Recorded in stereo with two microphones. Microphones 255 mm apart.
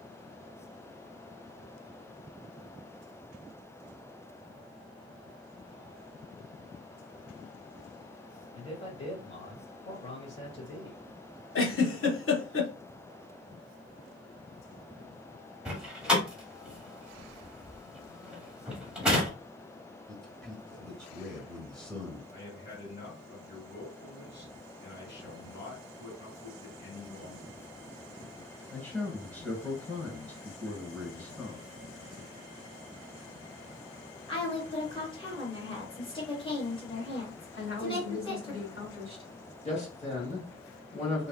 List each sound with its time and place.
8.5 s a man speaking: 25° left (ahead or behind), 1.0 m
11.6 s a giggle: 55° left (ahead or behind), 0.7 m
15.7 s a door slam: 5° right (ahead or behind), 1.1 m
20.1 s a man speaking: 5° left (ahead or behind), 1.2 m
22.3 s a man speaking: 40° left (ahead or behind), 1.7 m
28.7 s a man speaking: 5° left (ahead or behind), 1.2 m
34.3 s a woman speaking: 20° left (ahead or behind), 1.0 m
37.6 s a woman speaking: 50° left (ahead or behind), 2 m
39.6 s a man speaking: 25° left (ahead or behind), 1.5 m